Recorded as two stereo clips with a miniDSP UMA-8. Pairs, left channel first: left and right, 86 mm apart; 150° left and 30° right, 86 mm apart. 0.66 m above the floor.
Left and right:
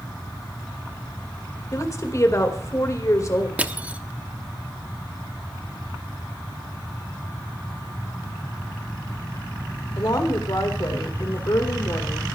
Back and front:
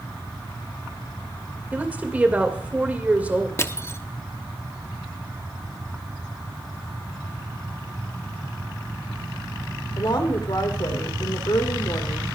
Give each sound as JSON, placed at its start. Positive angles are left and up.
{"t": 1.7, "sound": "a woman speaking", "azimuth_deg": 40, "distance_m": 2.0}
{"t": 3.6, "sound": "crushing", "azimuth_deg": -160, "distance_m": 0.8}
{"t": 10.0, "sound": "a woman speaking", "azimuth_deg": 125, "distance_m": 2.0}